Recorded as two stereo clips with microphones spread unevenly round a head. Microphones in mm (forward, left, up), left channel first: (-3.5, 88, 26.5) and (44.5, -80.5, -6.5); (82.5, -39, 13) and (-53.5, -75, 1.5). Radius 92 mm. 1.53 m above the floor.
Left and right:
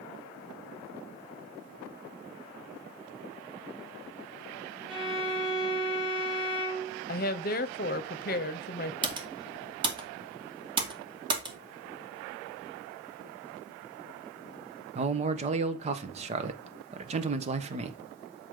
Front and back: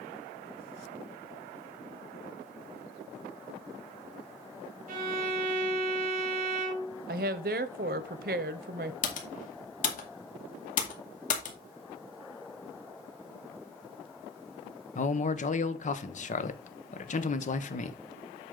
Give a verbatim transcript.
I have therefore prepared for my Oh, more jolly old coffins, Charlotte. What a gentleman's life for me.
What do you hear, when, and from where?
4.9 s a violin: 145° right, 3.5 m
7.1 s a woman speaking: 150° left, 0.7 m
9.0 s typing on a keyboard: 10° right, 2 m
14.9 s a man speaking: 20° right, 1.1 m